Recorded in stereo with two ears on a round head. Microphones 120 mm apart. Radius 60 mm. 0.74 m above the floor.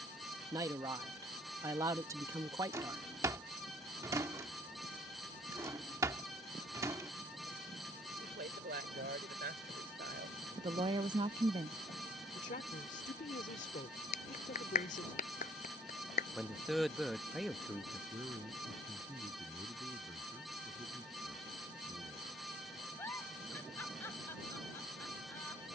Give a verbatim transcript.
Night arrived. I allowed it to become quite dark. He played the blackguard in a masterful style. The lawyer was not convinced. The tracker, stooping as he spoke, picked up a brace of... When the third bird failed to eat the flurry, it continued the notable adventure of the big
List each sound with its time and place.
0.5 s a man speaking: 25° right (ahead or behind)
2.7 s a drawer: 25° right (ahead or behind)
8.2 s a woman speaking: 75° right (ahead or behind)
10.6 s a woman speaking: 35° right (ahead or behind)
12.3 s a woman speaking: 60° left (ahead or behind)
14.1 s a clap: 60° left (ahead or behind)
16.3 s a man speaking: centre (ahead or behind)
18.1 s a man speaking: 30° right (ahead or behind)
23.0 s a giggle: 20° left (ahead or behind)